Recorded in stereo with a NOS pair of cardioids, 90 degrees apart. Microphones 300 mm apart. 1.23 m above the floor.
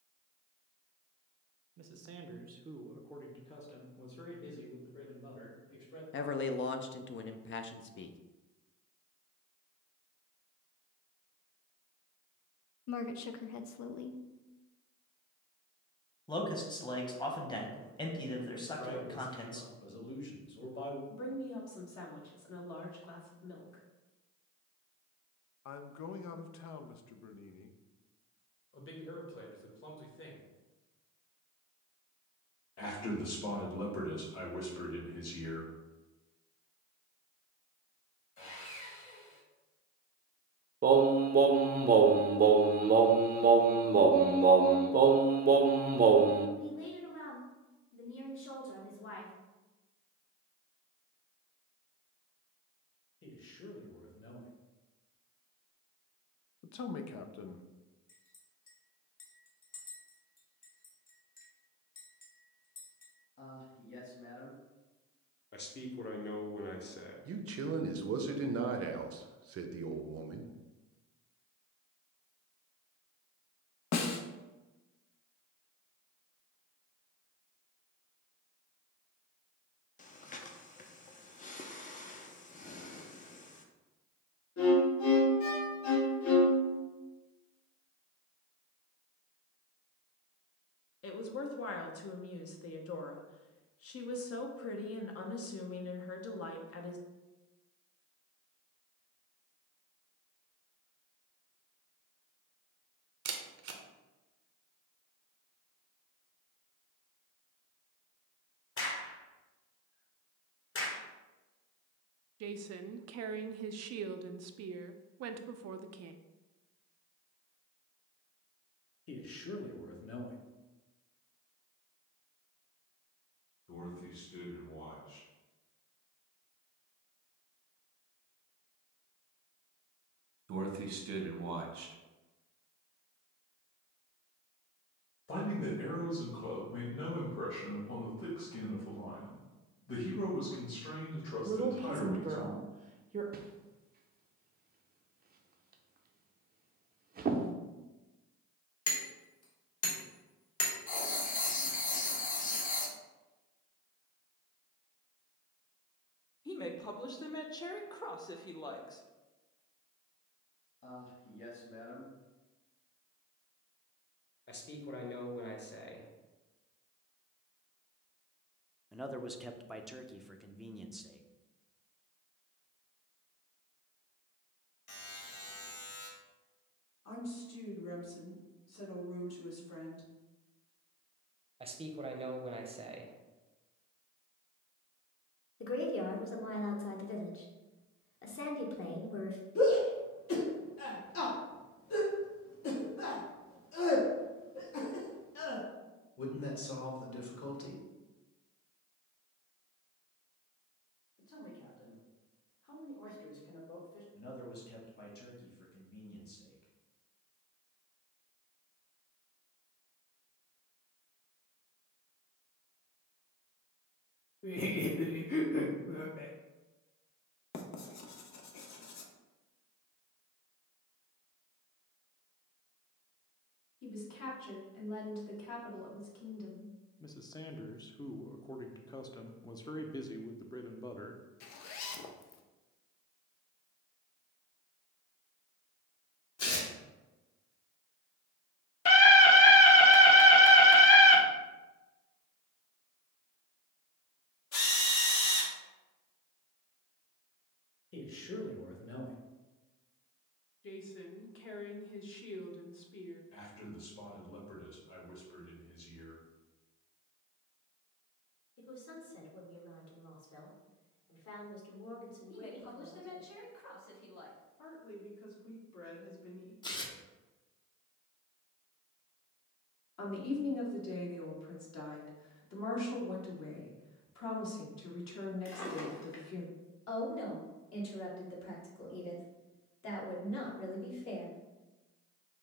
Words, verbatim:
Missus Sanders, who, according to custom, was very busy with the bread and butter, expressed. Everleigh launched into an impassioned speech. Margaret shook her head slowly. Locusts' legs often dangle, emptied of their succulent contents. As illusions, or by Bring me up some sandwiches and a large glass of milk. I'm going out of town, Mister Bernini. A big airplane is a clumsy thing. After the spotted leopardess, I whispered in his ear. Bom bom bom bom bom bom bom bom bom bom bom. He laid it around the near shoulder of his wife. He is surely worth knowing. Tell me, Captain. Ah, uh, yes, madam. I speak what I know when I say. You chillin' is wusser than night owls, said the old woman. It was worthwhile to amuse Theodora. She was so pretty and unassuming in her delight at his Jason, carrying his shield and spear, went before the king. He is surely worth knowing. Dorothy stood and watched. Dorothy stood and watched. Finding that arrows and club made no impression upon the thick skin of the lion, the hero was constrained to trust Little entirely peasant girl, you're... He may publish them at Charing Cross if he likes. Ah, uh, yes, madam. I speak what I know when I say. Another was kept by Turkey for convenience sake. I'm stewed, Remsen, said O'Roon to his friend. I speak what I know when I say. The graveyard was a mile outside the village. A sandy plain where... Wouldn't that solve the difficulty? Tell me, Captain, how many oysters can a boat fish? Another was kept by Turkey for convenience sake. He was captured and led into the capital of his kingdom. Missus Sanders, who, according to custom, was very busy with the bread and butter, he is surely worth knowing. Jason, carrying his shield and spear. After the spotted leopardess, I whispered in his ear. It was sunset when we arrived in Rossville and found Mister Morganson he ready may publish them at Charing Cross if he likes. Partly because wheat bread has been eaten. On the evening of the day the old prince died, the marshal went away, promising to return next day for the funeral. Oh no, interrupted the practical Edith. That would not really be fair.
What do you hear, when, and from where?
1.8 s a man speaking: 65° right, 0.8 m; by 6.0 s 55° left, 2 m
6.1 s a man speaking: 40° left, 0.5 m
12.9 s a woman speaking: 65° left, 0.5 m
16.3 s a man speaking: 15° left, 1.0 m
18.7 s a man speaking: 40° left, 1.4 m
21.1 s a woman speaking: 65° left, 1.5 m
25.6 s a man speaking: 65° left, 0.6 m
28.7 s a man speaking: 45° left, 1.4 m
32.8 s a man speaking: 60° left, 1.7 m
38.4 s sawing: 50° left, 2.0 m
40.8 s singing: 30° right, 0.6 m
46.6 s a woman speaking: 45° left, 1.0 m
53.2 s a man speaking: 40° left, 1.3 m
56.6 s a man speaking: 70° left, 0.5 m
58.1 s a clink: 30° left, 1.5 m
63.4 s a man speaking: 40° left, 1.8 m
65.5 s a man speaking: 35° left, 0.9 m
67.2 s a man speaking: 50° right, 0.7 m
73.9 s a snare drum: 65° left, 0.7 m
80.0 s breathing: 30° left, 0.5 m
84.6 s a violin: 70° left, 1.4 m
91.0 s a woman speaking: 55° left, 0.8 m
103.2 s a camera shutter: 55° right, 0.7 m
108.8 s a crack: 45° left, 1.5 m
112.4 s a woman speaking: 60° right, 0.5 m
119.1 s a man speaking: 50° left, 1.0 m
123.7 s a man speaking: 40° left, 1.3 m
130.5 s a man speaking: 70° right, 1.0 m
135.3 s a man speaking: 40° left, 1.5 m
141.4 s a woman speaking: 25° right, 0.6 m
143.3 s a whoosh: 35° right, 0.6 m
148.9 s hammering: 55° left, 1.5 m
150.9 s writing: 25° left, 0.7 m
156.4 s a woman speaking: 15° left, 0.7 m
160.8 s a man speaking: 40° left, 1.7 m
164.5 s a man speaking: 35° left, 1.1 m
168.9 s a man speaking: straight ahead, 0.5 m
174.9 s a buzzer: 50° left, 1.9 m
177.1 s a woman speaking: 60° left, 1.9 m
181.6 s a man speaking: 20° right, 0.8 m
185.6 s a woman speaking: 45° left, 1.2 m
189.6 s a shout: 65° left, 1.5 m
196.2 s a man speaking: 50° left, 1.6 m
201.2 s a man speaking: 50° left, 1.4 m
204.1 s a man speaking: 35° left, 1.4 m
214.4 s laughter: 30° left, 0.6 m
217.5 s writing: 70° left, 0.7 m
223.8 s a woman speaking: 65° left, 1.7 m
227.0 s a man speaking: 15° left, 0.6 m
231.4 s a zipper: 60° left, 0.5 m
236.4 s tearing paper: 60° left, 1.7 m
238.8 s a scream: 55° left, 1.3 m
244.5 s a drill: 65° left, 1.6 m
247.9 s a man speaking: 45° left, 1.3 m
250.6 s a woman speaking: 45° left, 1.0 m
253.3 s a man speaking: 50° left, 1.8 m
258.6 s a woman speaking: 55° left, 1.6 m
262.3 s a woman speaking: 65° left, 1.6 m
264.6 s a woman speaking: 65° left, 1.9 m
266.6 s tearing paper: 15° left, 0.6 m
270.0 s a woman speaking: 65° left, 1.7 m
275.4 s a drawer: 45° left, 1.3 m
276.9 s a woman speaking: 65° left, 2.0 m